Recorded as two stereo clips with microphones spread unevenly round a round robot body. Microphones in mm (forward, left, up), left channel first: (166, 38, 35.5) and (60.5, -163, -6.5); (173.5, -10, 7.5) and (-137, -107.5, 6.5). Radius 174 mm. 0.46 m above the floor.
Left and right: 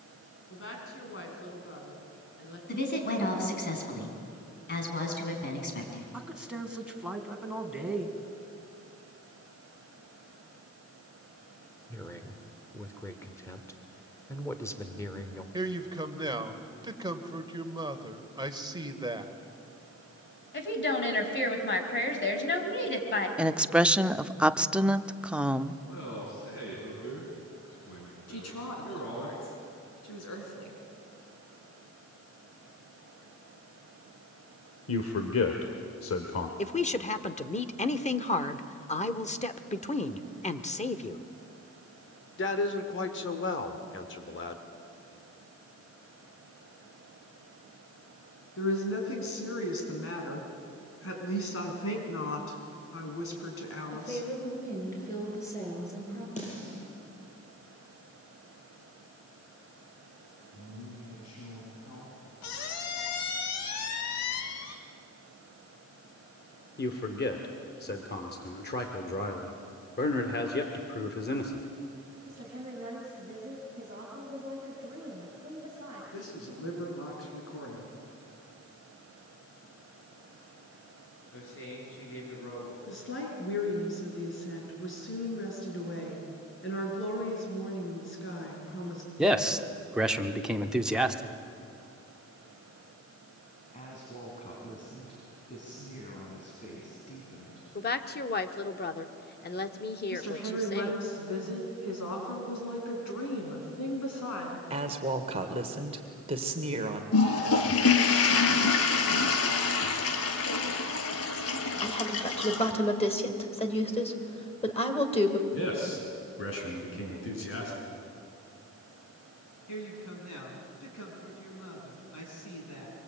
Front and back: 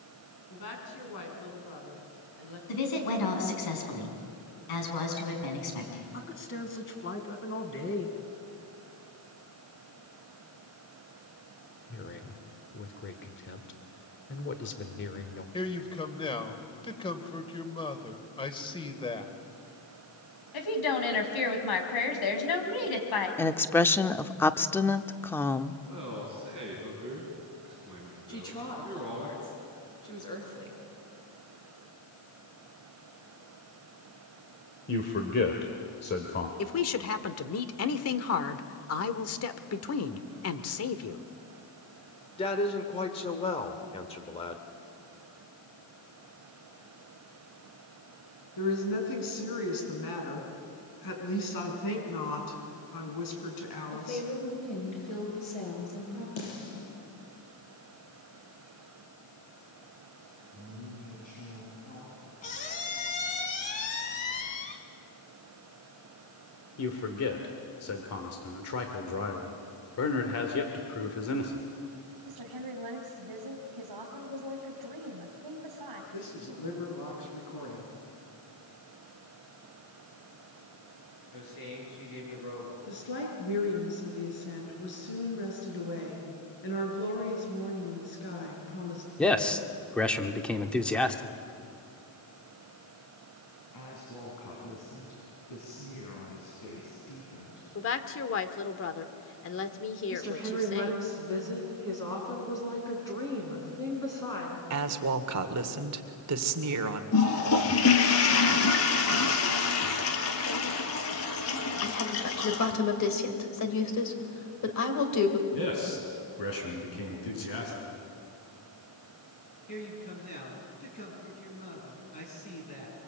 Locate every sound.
0.5 s a woman speaking: 40° left, 5.5 m; by 2.6 s 30° left, 6 m
2.7 s a woman speaking: 25° left, 5 m
6.1 s a man speaking: 35° right, 3.5 m
11.9 s a man speaking: 20° right, 1.9 m
15.5 s a man speaking: 55° right, 2 m
20.5 s a woman speaking: 25° left, 3.5 m
23.4 s a woman speaking: 60° right, 0.7 m
25.8 s a man speaking: 110° left, 5 m
28.3 s a woman speaking: 95° left, 5 m
34.9 s a man speaking: 75° left, 1.4 m
36.6 s a woman speaking: 5° left, 1.3 m
42.4 s a man speaking: 85° left, 1.7 m
48.6 s a woman speaking: 50° left, 5 m
53.9 s a woman speaking: 15° right, 8.5 m
56.4 s a snare drum: 5° left, 9.5 m
60.5 s a man speaking: 85° left, 5 m
62.4 s a squeak: 85° left, 1.6 m
66.8 s a man speaking: 30° left, 1.9 m
72.2 s a woman speaking: straight behind, 3 m
76.1 s a man speaking: 50° left, 7 m
81.3 s a man speaking: 45° left, 10 m
82.9 s a woman speaking: 35° left, 6 m
89.2 s a man speaking: 65° right, 1.3 m
93.7 s a woman speaking: 5° left, 5 m
97.8 s a woman speaking: 35° left, 1.3 m
100.1 s a woman speaking: 100° left, 5 m
104.7 s a woman speaking: 165° right, 1.5 m
107.1 s a toilet flushing: 70° left, 1.9 m
111.8 s a woman speaking: 5° right, 2.5 m
115.5 s a man speaking: 45° left, 6 m
119.7 s a man speaking: 85° left, 5.5 m